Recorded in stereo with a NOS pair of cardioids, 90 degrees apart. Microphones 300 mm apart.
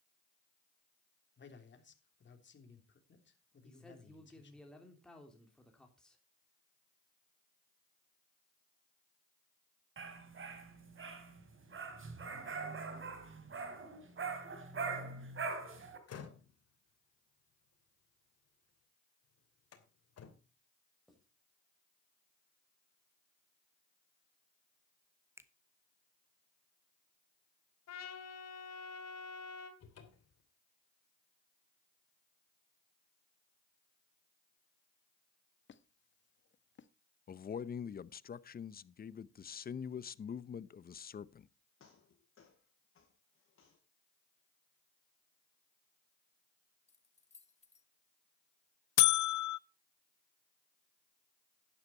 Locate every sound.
1.4 s a man speaking: 40° left, 3 m
3.6 s a man speaking: 5° left, 3 m
10.0 s a dog barking: 45° right, 2.5 m
16.1 s a door slam: 55° left, 3 m
21.1 s writing: straight ahead, 6.5 m
25.4 s a finger snap: 10° right, 1.0 m
27.9 s a trumpet: 60° left, 2.5 m
29.8 s a cupboard door: 55° left, 3 m
35.7 s a squeak: 40° left, 0.8 m
37.3 s a man speaking: 30° left, 0.7 m
41.8 s footsteps: 45° left, 5 m
46.9 s keys jangling: 20° left, 1.3 m
49.0 s a buzzer: 70° left, 0.6 m